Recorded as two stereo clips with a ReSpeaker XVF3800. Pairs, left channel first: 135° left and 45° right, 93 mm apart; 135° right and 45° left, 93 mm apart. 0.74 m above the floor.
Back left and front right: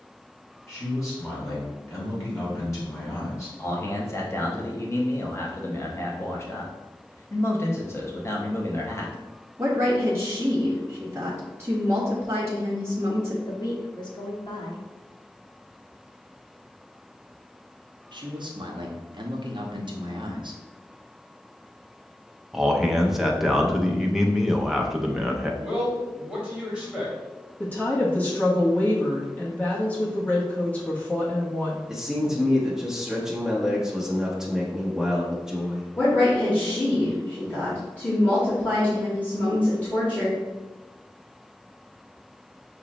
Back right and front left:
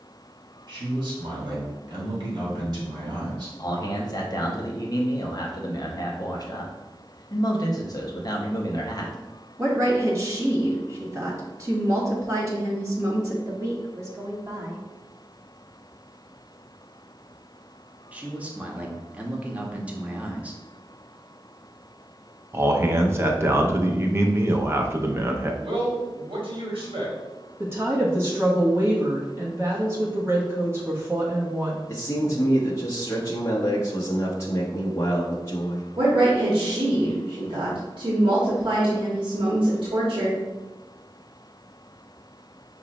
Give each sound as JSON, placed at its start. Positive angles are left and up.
{"t": 0.7, "sound": "a man speaking", "azimuth_deg": 80, "distance_m": 1.8}
{"t": 3.6, "sound": "a man speaking", "azimuth_deg": -170, "distance_m": 0.9}
{"t": 9.6, "sound": "a woman speaking", "azimuth_deg": 10, "distance_m": 1.1}
{"t": 13.5, "sound": "a woman speaking", "azimuth_deg": 100, "distance_m": 1.2}
{"t": 18.1, "sound": "a man speaking", "azimuth_deg": -25, "distance_m": 0.7}
{"t": 22.5, "sound": "a man speaking", "azimuth_deg": 40, "distance_m": 0.5}
{"t": 25.6, "sound": "a man speaking", "azimuth_deg": 55, "distance_m": 1.2}
{"t": 27.6, "sound": "a woman speaking", "azimuth_deg": 80, "distance_m": 0.8}
{"t": 31.9, "sound": "a man speaking", "azimuth_deg": -120, "distance_m": 0.7}
{"t": 36.0, "sound": "a woman speaking", "azimuth_deg": 65, "distance_m": 1.1}